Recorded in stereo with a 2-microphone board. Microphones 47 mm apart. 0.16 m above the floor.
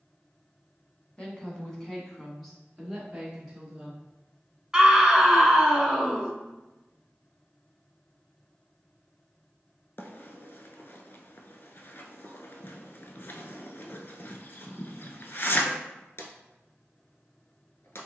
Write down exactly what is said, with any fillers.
Then cover with cake crumbs and let bake until done. Ow!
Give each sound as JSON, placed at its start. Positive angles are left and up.
{"t": 1.2, "sound": "a woman speaking", "side_deg": 20, "distance_m": 1.1}
{"t": 4.7, "sound": "a scream", "side_deg": -20, "distance_m": 1.2}
{"t": 10.0, "sound": "a bird", "side_deg": 50, "distance_m": 0.6}
{"t": 16.2, "sound": "a drawer", "side_deg": 60, "distance_m": 0.9}